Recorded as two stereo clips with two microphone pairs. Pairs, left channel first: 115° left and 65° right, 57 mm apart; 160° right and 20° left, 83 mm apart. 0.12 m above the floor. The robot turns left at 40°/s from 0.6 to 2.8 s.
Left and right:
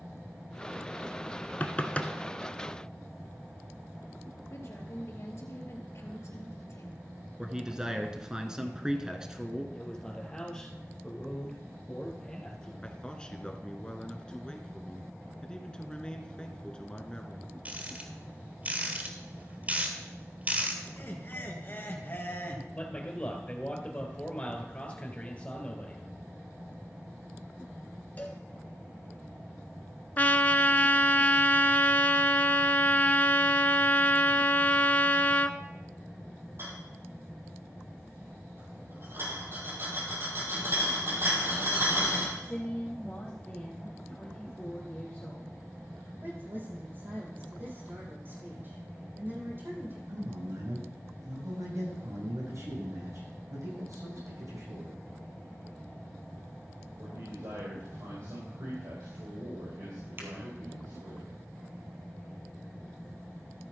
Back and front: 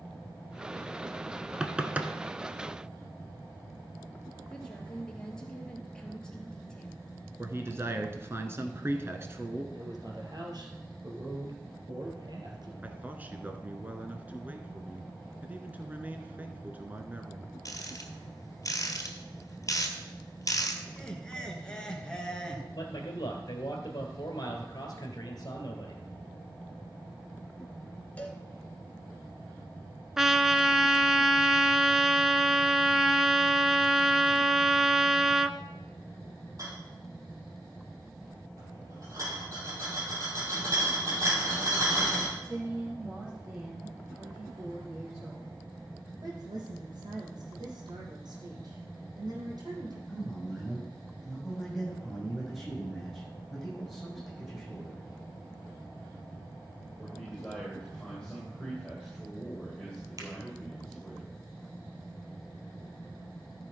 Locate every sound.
1.6 s knocking: 90° left, 0.9 m; by 2.1 s 70° left, 0.9 m
4.5 s a woman speaking: 120° left, 2.5 m
7.4 s a man speaking: straight ahead, 1.3 m
9.7 s a man speaking: 40° left, 3 m
12.8 s a man speaking: 65° left, 1.1 m
17.6 s a rattle: 120° right, 1.6 m
20.8 s laughter: 125° left, 2 m
22.8 s a man speaking: 170° left, 1.9 m
28.2 s a cowbell: 140° left, 1.4 m
30.2 s a trumpet: 100° left, 0.5 m
36.6 s a rattle: 25° right, 5 m
42.4 s a woman speaking: 55° left, 3 m
46.2 s a woman speaking: 15° right, 4.5 m
50.1 s a man speaking: 65° right, 6.5 m
57.0 s a man speaking: 75° right, 4 m
60.2 s a finger snap: 20° right, 2.5 m